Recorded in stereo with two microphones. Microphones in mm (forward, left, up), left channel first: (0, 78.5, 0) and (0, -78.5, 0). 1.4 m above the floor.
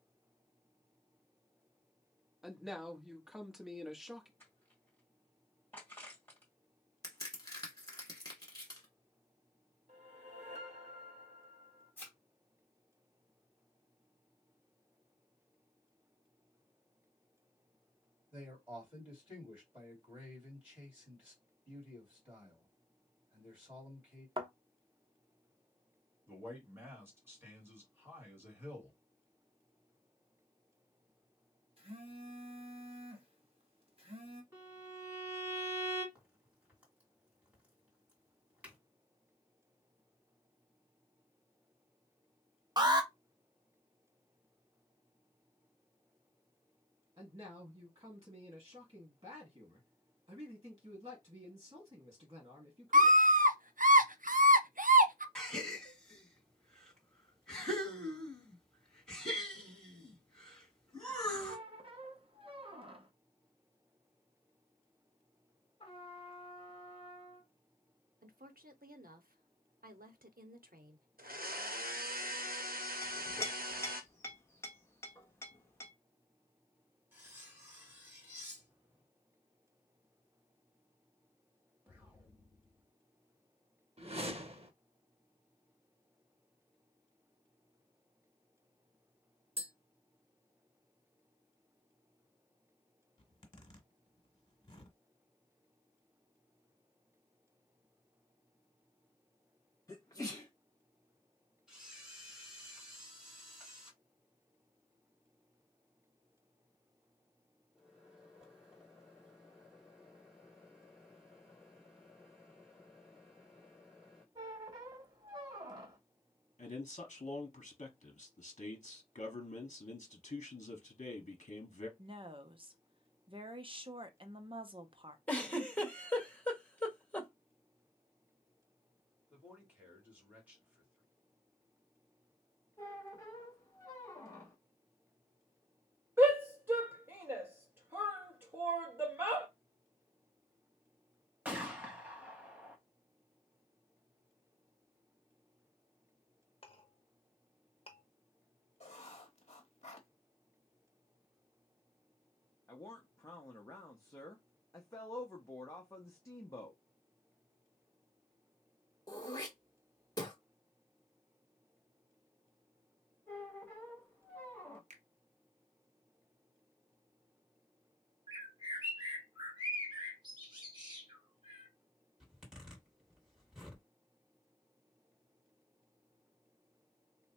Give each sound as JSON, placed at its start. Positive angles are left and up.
{"t": 2.4, "sound": "a man speaking", "side_deg": 0, "distance_m": 1.1}
{"t": 4.4, "sound": "crushing", "side_deg": 15, "distance_m": 2.0}
{"t": 7.0, "sound": "a crack", "side_deg": 25, "distance_m": 1.9}
{"t": 9.9, "sound": "a whoosh", "side_deg": -50, "distance_m": 0.9}
{"t": 12.0, "sound": "a thud", "side_deg": 10, "distance_m": 1.8}
{"t": 18.3, "sound": "a man speaking", "side_deg": -10, "distance_m": 2.5}
{"t": 24.4, "sound": "a thud", "side_deg": -30, "distance_m": 0.7}
{"t": 26.3, "sound": "a man speaking", "side_deg": -15, "distance_m": 2.0}
{"t": 31.8, "sound": "a phone buzzing", "side_deg": -35, "distance_m": 1.3}
{"t": 34.5, "sound": "a violin", "side_deg": -15, "distance_m": 2.0}
{"t": 36.1, "sound": "a crack", "side_deg": -10, "distance_m": 2.0}
{"t": 42.8, "sound": "an alarm", "side_deg": -25, "distance_m": 0.8}
{"t": 47.2, "sound": "a man speaking", "side_deg": -30, "distance_m": 1.7}
{"t": 52.9, "sound": "a scream", "side_deg": -60, "distance_m": 0.6}
{"t": 55.4, "sound": "a gasp", "side_deg": 5, "distance_m": 2.5}
{"t": 61.5, "sound": "a squeak", "side_deg": -35, "distance_m": 0.7}
{"t": 65.8, "sound": "a trumpet", "side_deg": 35, "distance_m": 0.6}
{"t": 68.2, "sound": "a woman speaking", "side_deg": -70, "distance_m": 0.8}
{"t": 71.2, "sound": "a blender", "side_deg": -70, "distance_m": 0.8}
{"t": 73.0, "sound": "a clink", "side_deg": 15, "distance_m": 1.1}
{"t": 77.1, "sound": "cutlery clinking", "side_deg": -15, "distance_m": 1.6}
{"t": 81.9, "sound": "an explosion", "side_deg": -15, "distance_m": 2.0}
{"t": 84.0, "sound": "a whoosh", "side_deg": -40, "distance_m": 0.6}
{"t": 89.6, "sound": "tapping", "side_deg": -35, "distance_m": 1.1}
{"t": 93.2, "sound": "a zipper", "side_deg": 35, "distance_m": 1.4}
{"t": 99.9, "sound": "a sneeze", "side_deg": 25, "distance_m": 1.3}
{"t": 101.7, "sound": "a camera shutter", "side_deg": -5, "distance_m": 1.9}
{"t": 107.8, "sound": "a microwave", "side_deg": -5, "distance_m": 2.0}
{"t": 114.3, "sound": "a squeak", "side_deg": -30, "distance_m": 1.3}
{"t": 116.6, "sound": "a man speaking", "side_deg": 50, "distance_m": 1.1}
{"t": 122.0, "sound": "a woman speaking", "side_deg": -35, "distance_m": 0.7}
{"t": 125.3, "sound": "a giggle", "side_deg": 10, "distance_m": 1.7}
{"t": 129.3, "sound": "a man speaking", "side_deg": -10, "distance_m": 2.0}
{"t": 132.8, "sound": "a squeak", "side_deg": 20, "distance_m": 1.2}
{"t": 136.2, "sound": "a shout", "side_deg": -15, "distance_m": 1.6}
{"t": 141.4, "sound": "a gunshot", "side_deg": -10, "distance_m": 1.1}
{"t": 146.6, "sound": "a clink", "side_deg": 40, "distance_m": 0.9}
{"t": 148.8, "sound": "writing", "side_deg": 45, "distance_m": 1.0}
{"t": 152.7, "sound": "a man speaking", "side_deg": 20, "distance_m": 0.7}
{"t": 159.1, "sound": "throat clearing", "side_deg": 25, "distance_m": 1.2}
{"t": 163.3, "sound": "a squeak", "side_deg": 10, "distance_m": 1.9}
{"t": 164.9, "sound": "a finger snap", "side_deg": -50, "distance_m": 0.8}
{"t": 168.3, "sound": "a bird", "side_deg": -30, "distance_m": 1.5}
{"t": 172.2, "sound": "a zipper", "side_deg": -5, "distance_m": 2.5}